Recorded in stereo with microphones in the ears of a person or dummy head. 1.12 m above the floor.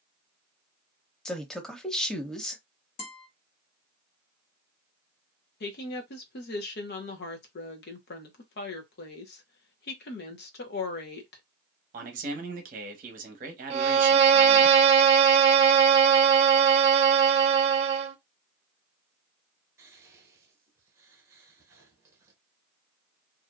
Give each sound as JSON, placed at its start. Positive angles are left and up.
{"t": 1.2, "sound": "a woman speaking", "side_deg": 5, "distance_m": 0.6}
{"t": 3.0, "sound": "a guitar", "side_deg": 45, "distance_m": 1.7}
{"t": 5.6, "sound": "a woman speaking", "side_deg": 50, "distance_m": 0.7}
{"t": 11.9, "sound": "a man speaking", "side_deg": -45, "distance_m": 0.9}
{"t": 13.7, "sound": "a violin", "side_deg": -35, "distance_m": 0.6}
{"t": 19.8, "sound": "whispering", "side_deg": -15, "distance_m": 1.0}